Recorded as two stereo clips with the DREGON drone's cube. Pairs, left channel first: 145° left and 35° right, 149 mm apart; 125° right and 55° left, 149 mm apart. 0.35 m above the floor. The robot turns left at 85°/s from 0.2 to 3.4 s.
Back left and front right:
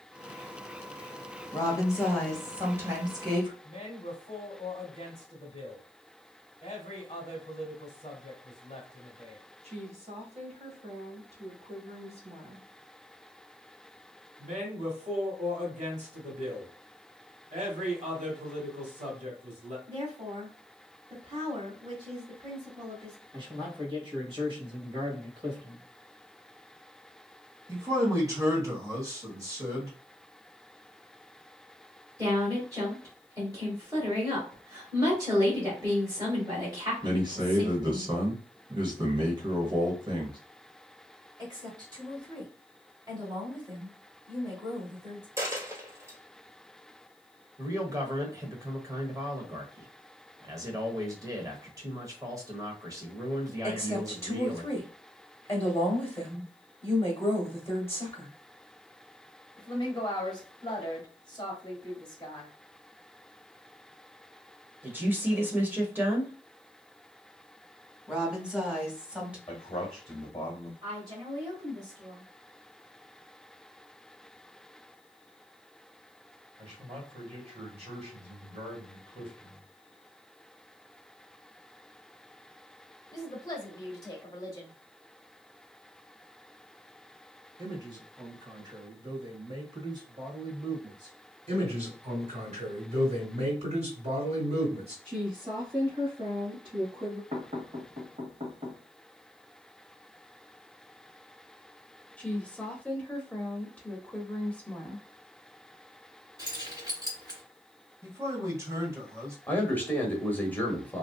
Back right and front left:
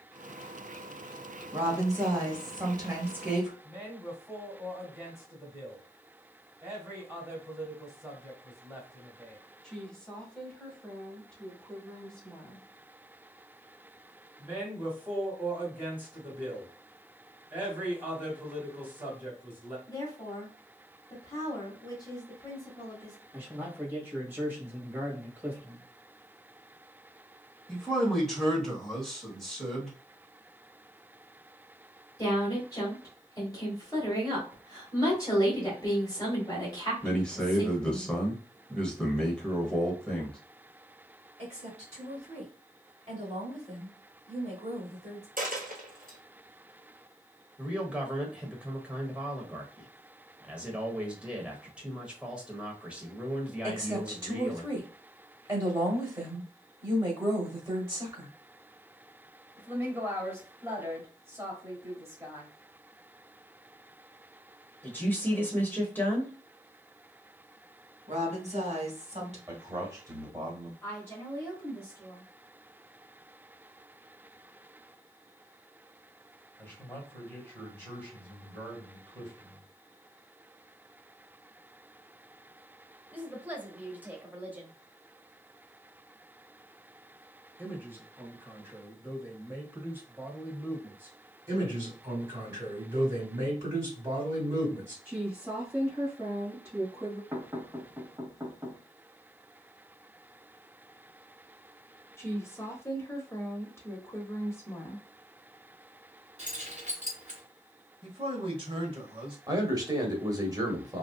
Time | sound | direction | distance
1.5 | a woman speaking | 130° left | 1.5 m
3.6 | a man speaking | 135° left | 1.2 m
9.6 | a woman speaking | 40° right | 1.6 m
14.4 | a man speaking | 20° right | 1.9 m
19.9 | a woman speaking | 75° right | 1.4 m
23.3 | a man speaking | 10° right | 1.7 m
27.7 | a man speaking | 40° right | 1.5 m
32.2 | a woman speaking | 80° right | 1.6 m
37.0 | a man speaking | 45° right | 0.9 m
41.4 | a woman speaking | 25° left | 1.6 m
45.4 | a dropped coin | 35° left | 1.4 m
47.6 | a man speaking | 15° right | 0.9 m
53.6 | a woman speaking | 100° left | 1.3 m
59.6 | a woman speaking | 115° left | 1.2 m
64.8 | a woman speaking | 80° right | 1.0 m
68.1 | a woman speaking | 45° left | 1.4 m
69.5 | a man speaking | 115° left | 1.0 m
70.8 | a woman speaking | 60° right | 1.3 m
76.6 | a man speaking | 55° right | 1.7 m
83.1 | a woman speaking | 120° left | 0.9 m
87.6 | a man speaking | 10° right | 1.1 m
91.5 | a man speaking | 15° right | 1.9 m
95.0 | a woman speaking | 15° right | 1.2 m
97.3 | knocking | 10° right | 1.4 m
102.2 | a woman speaking | 150° right | 0.8 m
106.4 | keys jangling | 30° left | 1.3 m
108.0 | a man speaking | 25° left | 1.1 m
109.5 | a man speaking | 85° left | 1.0 m